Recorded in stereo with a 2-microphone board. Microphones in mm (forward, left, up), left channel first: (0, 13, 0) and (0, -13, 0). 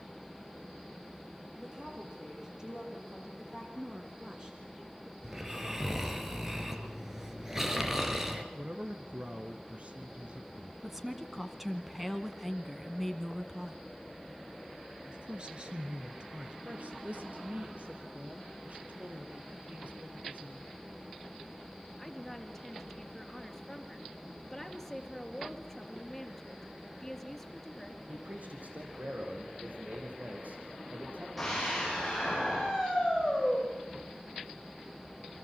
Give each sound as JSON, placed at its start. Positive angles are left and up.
{"t": 1.6, "sound": "a woman speaking", "side_deg": -25, "distance_m": 7.0}
{"t": 3.8, "sound": "a woman speaking", "side_deg": -30, "distance_m": 1.9}
{"t": 5.2, "sound": "snoring", "side_deg": -15, "distance_m": 2.5}
{"t": 8.5, "sound": "a man speaking", "side_deg": -45, "distance_m": 1.7}
{"t": 10.8, "sound": "a woman speaking", "side_deg": -5, "distance_m": 1.5}
{"t": 15.1, "sound": "a man speaking", "side_deg": -40, "distance_m": 2.5}
{"t": 16.6, "sound": "a woman speaking", "side_deg": -55, "distance_m": 4.0}
{"t": 22.0, "sound": "a woman speaking", "side_deg": 5, "distance_m": 2.5}
{"t": 28.1, "sound": "a man speaking", "side_deg": -70, "distance_m": 7.0}
{"t": 31.4, "sound": "a scream", "side_deg": 0, "distance_m": 7.0}